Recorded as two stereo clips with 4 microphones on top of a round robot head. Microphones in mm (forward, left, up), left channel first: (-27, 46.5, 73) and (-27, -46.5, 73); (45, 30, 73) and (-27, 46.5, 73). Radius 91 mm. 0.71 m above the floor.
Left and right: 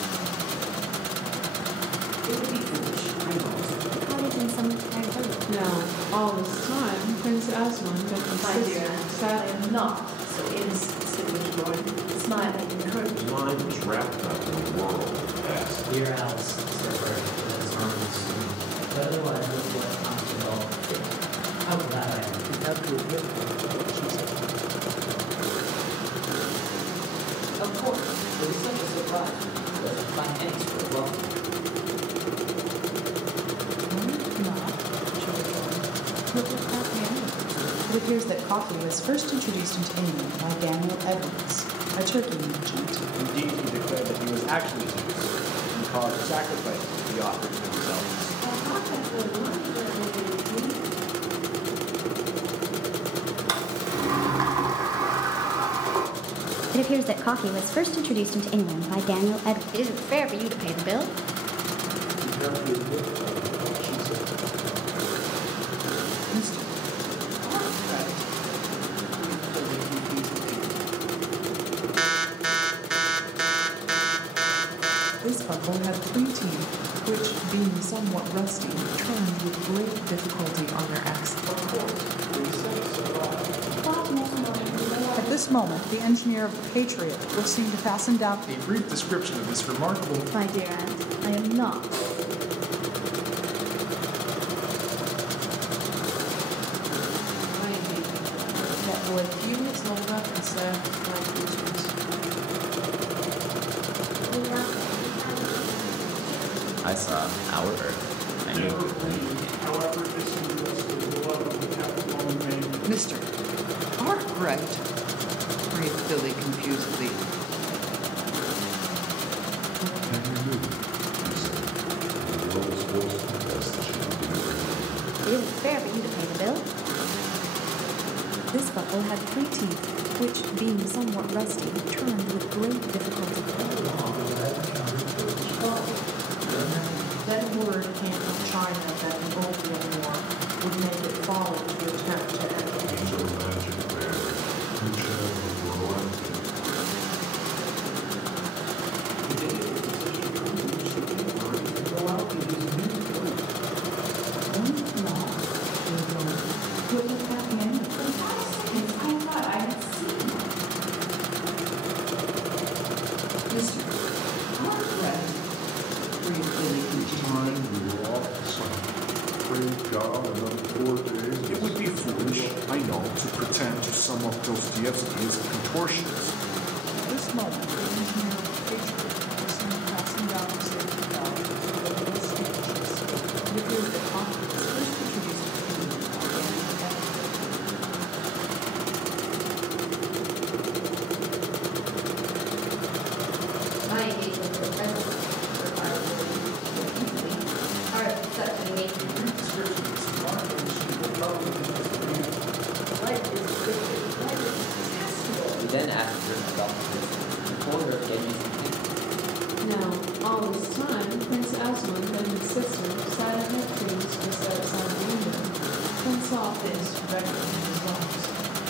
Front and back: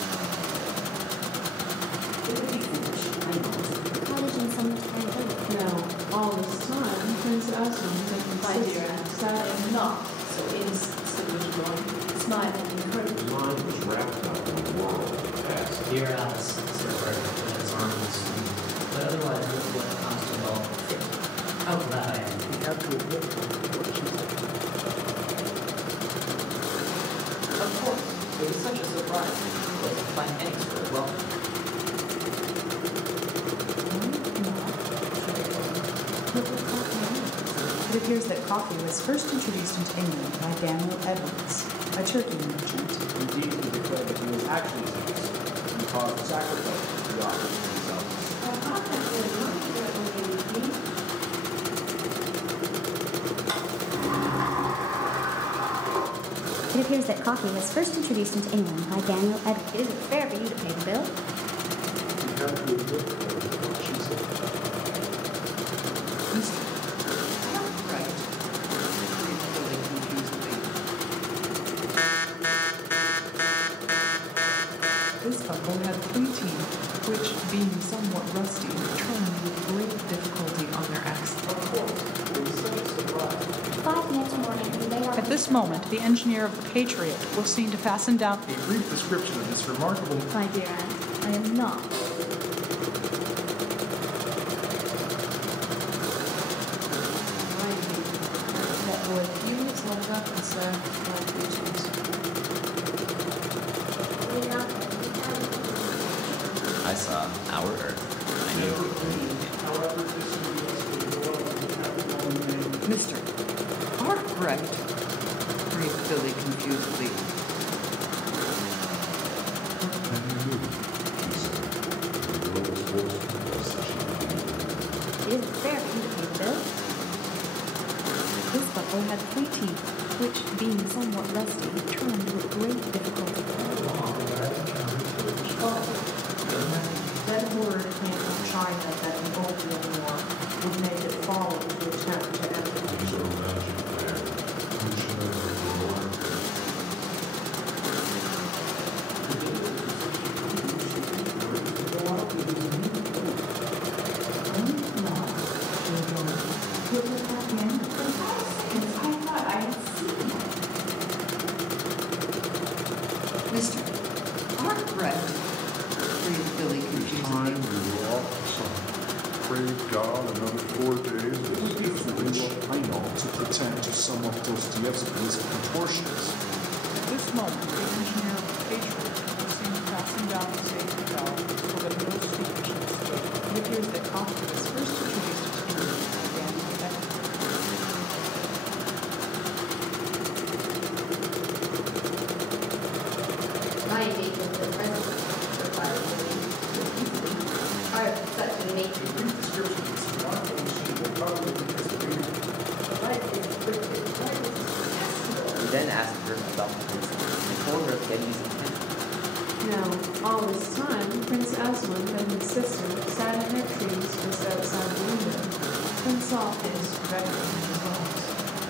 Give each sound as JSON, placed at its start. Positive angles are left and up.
{"t": 2.3, "sound": "a man speaking", "azimuth_deg": -5, "distance_m": 1.9}
{"t": 3.9, "sound": "a woman speaking", "azimuth_deg": -25, "distance_m": 1.0}
{"t": 5.5, "sound": "a woman speaking", "azimuth_deg": 175, "distance_m": 0.9}
{"t": 8.4, "sound": "a woman speaking", "azimuth_deg": -20, "distance_m": 2.0}
{"t": 13.1, "sound": "a man speaking", "azimuth_deg": 170, "distance_m": 3.5}
{"t": 15.9, "sound": "a man speaking", "azimuth_deg": 85, "distance_m": 5.0}
{"t": 22.5, "sound": "a man speaking", "azimuth_deg": -70, "distance_m": 0.7}
{"t": 27.6, "sound": "a man speaking", "azimuth_deg": 100, "distance_m": 2.0}
{"t": 33.9, "sound": "a woman speaking", "azimuth_deg": -175, "distance_m": 1.2}
{"t": 37.9, "sound": "a woman speaking", "azimuth_deg": -60, "distance_m": 1.1}
{"t": 43.2, "sound": "a man speaking", "azimuth_deg": 170, "distance_m": 0.9}
{"t": 48.4, "sound": "a woman speaking", "azimuth_deg": 90, "distance_m": 4.5}
{"t": 53.5, "sound": "a sliding door", "azimuth_deg": -145, "distance_m": 1.1}
{"t": 56.7, "sound": "a woman speaking", "azimuth_deg": 155, "distance_m": 0.6}
{"t": 59.7, "sound": "a woman speaking", "azimuth_deg": -175, "distance_m": 0.8}
{"t": 62.2, "sound": "a man speaking", "azimuth_deg": 80, "distance_m": 2.5}
{"t": 66.3, "sound": "a woman speaking", "azimuth_deg": -105, "distance_m": 1.4}
{"t": 72.0, "sound": "an alarm", "azimuth_deg": -15, "distance_m": 1.0}
{"t": 75.2, "sound": "a woman speaking", "azimuth_deg": -125, "distance_m": 1.0}
{"t": 81.5, "sound": "a man speaking", "azimuth_deg": 125, "distance_m": 5.0}
{"t": 83.7, "sound": "a woman speaking", "azimuth_deg": 70, "distance_m": 1.4}
{"t": 85.2, "sound": "a woman speaking", "azimuth_deg": 95, "distance_m": 0.5}
{"t": 88.5, "sound": "a man speaking", "azimuth_deg": 10, "distance_m": 1.1}
{"t": 90.3, "sound": "a woman speaking", "azimuth_deg": -50, "distance_m": 0.5}
{"t": 91.9, "sound": "a snare drum", "azimuth_deg": 150, "distance_m": 2.5}
{"t": 97.5, "sound": "a woman speaking", "azimuth_deg": 115, "distance_m": 5.0}
{"t": 98.9, "sound": "a woman speaking", "azimuth_deg": 140, "distance_m": 1.1}
{"t": 104.2, "sound": "a woman speaking", "azimuth_deg": 90, "distance_m": 3.0}
{"t": 106.8, "sound": "a man speaking", "azimuth_deg": -120, "distance_m": 0.8}
{"t": 108.5, "sound": "a man speaking", "azimuth_deg": 160, "distance_m": 2.5}
{"t": 112.9, "sound": "a woman speaking", "azimuth_deg": -25, "distance_m": 0.8}
{"t": 119.8, "sound": "a man speaking", "azimuth_deg": -75, "distance_m": 1.4}
{"t": 125.3, "sound": "a woman speaking", "azimuth_deg": -140, "distance_m": 0.8}
{"t": 128.5, "sound": "a woman speaking", "azimuth_deg": -65, "distance_m": 0.7}
{"t": 133.5, "sound": "a man speaking", "azimuth_deg": 45, "distance_m": 4.0}
{"t": 137.3, "sound": "a woman speaking", "azimuth_deg": -55, "distance_m": 1.5}
{"t": 142.9, "sound": "a man speaking", "azimuth_deg": 155, "distance_m": 3.0}
{"t": 149.3, "sound": "a man speaking", "azimuth_deg": -165, "distance_m": 4.5}
{"t": 154.5, "sound": "a woman speaking", "azimuth_deg": 135, "distance_m": 2.5}
{"t": 158.0, "sound": "a woman speaking", "azimuth_deg": 100, "distance_m": 4.0}
{"t": 163.5, "sound": "a woman speaking", "azimuth_deg": 70, "distance_m": 1.4}
{"t": 166.9, "sound": "a man speaking", "azimuth_deg": 50, "distance_m": 1.2}
{"t": 171.5, "sound": "a man speaking", "azimuth_deg": 160, "distance_m": 1.1}
{"t": 177.0, "sound": "a woman speaking", "azimuth_deg": 45, "distance_m": 0.9}
{"t": 183.5, "sound": "a woman speaking", "azimuth_deg": 45, "distance_m": 1.2}
{"t": 193.9, "sound": "a woman speaking", "azimuth_deg": 45, "distance_m": 3.5}
{"t": 198.9, "sound": "a man speaking", "azimuth_deg": 45, "distance_m": 5.0}
{"t": 203.0, "sound": "a woman speaking", "azimuth_deg": 0, "distance_m": 3.0}
{"t": 205.6, "sound": "a man speaking", "azimuth_deg": 115, "distance_m": 1.3}
{"t": 209.6, "sound": "a woman speaking", "azimuth_deg": 110, "distance_m": 1.0}
{"t": 216.6, "sound": "a woman speaking", "azimuth_deg": 50, "distance_m": 4.0}